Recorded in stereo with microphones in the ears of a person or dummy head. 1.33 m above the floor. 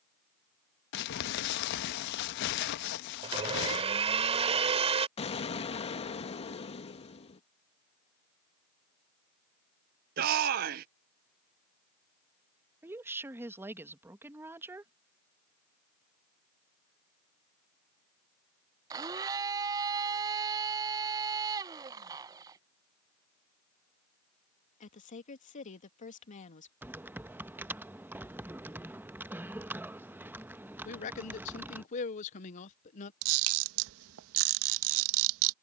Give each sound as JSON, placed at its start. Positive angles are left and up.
{"t": 0.9, "sound": "crumpling", "side_deg": 55}
{"t": 3.2, "sound": "a blender", "side_deg": -30}
{"t": 5.2, "sound": "an explosion", "side_deg": 35}
{"t": 10.2, "sound": "a shout", "side_deg": -50}
{"t": 12.8, "sound": "a woman speaking", "side_deg": -15}
{"t": 18.9, "sound": "a blender", "side_deg": -20}
{"t": 24.8, "sound": "a woman speaking", "side_deg": 40}
{"t": 26.8, "sound": "typing on a keyboard", "side_deg": -10}
{"t": 30.9, "sound": "a man speaking", "side_deg": 40}
{"t": 33.2, "sound": "a camera shutter", "side_deg": -80}